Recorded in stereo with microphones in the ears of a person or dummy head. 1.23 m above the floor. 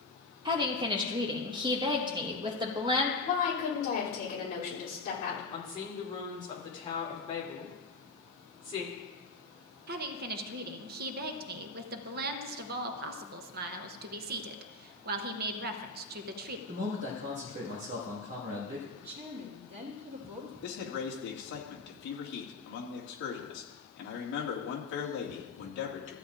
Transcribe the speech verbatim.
Having finished reading, he begged me with the blunt, "Why couldn't I have taken a notion to step out?" On seeing the ruins of the Tower of Babel. See. Having finished reading, he begged me with the blandest of all possible smiles to be seated, while he made reference to the treaty. The moment I concentrate myself on Comrade Vic... Chairman, then for the vote? This had raised the excitement to fever heat among the excursionists, and I remember one fair lady who endeavored to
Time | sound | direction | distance
0.5 | a woman speaking | 25° right (ahead or behind) | 0.9 m
3.2 | a woman speaking | 45° left (ahead or behind) | 3 m
5.5 | a woman speaking | 25° left (ahead or behind) | 3 m
9.9 | a woman speaking | 50° right (ahead or behind) | 0.8 m
16.7 | a man speaking | 40° right (ahead or behind) | 2.0 m
19.0 | a woman speaking | 50° right (ahead or behind) | 1.6 m
20.6 | a man speaking | 65° left (ahead or behind) | 2 m